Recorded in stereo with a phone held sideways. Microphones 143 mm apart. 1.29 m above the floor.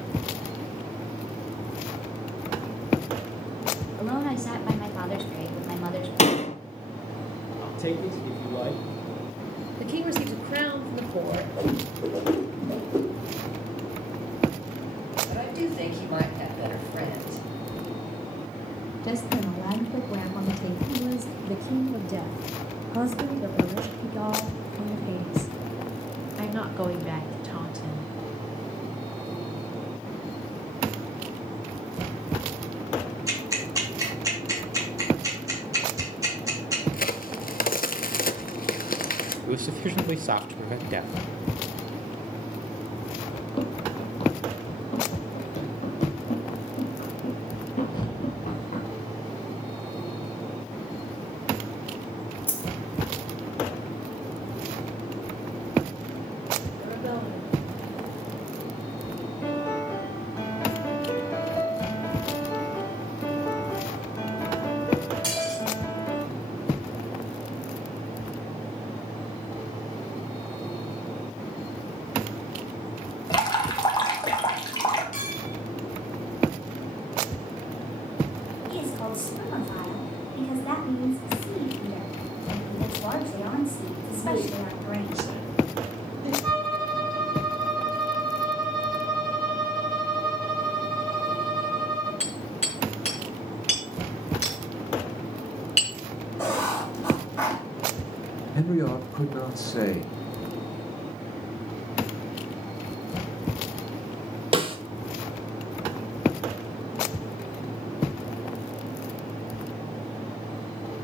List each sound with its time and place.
4.0 s a woman speaking: 5° left (ahead or behind), 1.9 m
6.2 s a door slam: 50° left (ahead or behind), 0.6 m
7.6 s a man speaking: 20° left (ahead or behind), 1.3 m
9.8 s a woman speaking: 75° right (ahead or behind), 1.1 m
11.6 s a whoosh: 20° right (ahead or behind), 2.5 m
15.3 s a woman speaking: 80° right, 3 m
19.0 s a woman speaking: 25° left (ahead or behind), 1.3 m
20.9 s a woman speaking: 20° right (ahead or behind), 1.2 m
26.4 s a woman speaking: 5° right (ahead or behind), 1.4 m
33.3 s ticking: 25° right (ahead or behind), 2.5 m
36.9 s a crack: 85° left, 0.7 m
39.5 s a man speaking: 70° right (ahead or behind), 0.5 m
43.3 s running footsteps: 35° left (ahead or behind), 1.5 m; by 48.8 s 60° left (ahead or behind), 3.5 m
47.8 s a whoosh: 30° left (ahead or behind), 2.5 m
52.5 s a dropped coin: 15° left (ahead or behind), 2 m
56.8 s a woman speaking: 75° right (ahead or behind), 1.9 m
59.4 s a piano: 20° left (ahead or behind), 2.5 m
65.2 s dishes clattering: 30° right (ahead or behind), 5.5 m
73.3 s dripping: 30° left (ahead or behind), 1.8 m
75.1 s a clink: 70° left (ahead or behind), 2.5 m
78.7 s a woman speaking: 35° left (ahead or behind), 5 m
84.1 s a man speaking: 45° right (ahead or behind), 2.5 m
86.4 s a violin: 20° right (ahead or behind), 6 m
92.2 s hammering: 50° left (ahead or behind), 4.5 m
96.4 s writing: 15° left (ahead or behind), 3 m
98.5 s a man speaking: 25° left (ahead or behind), 1.2 m
104.5 s a snare drum: 40° right (ahead or behind), 1.1 m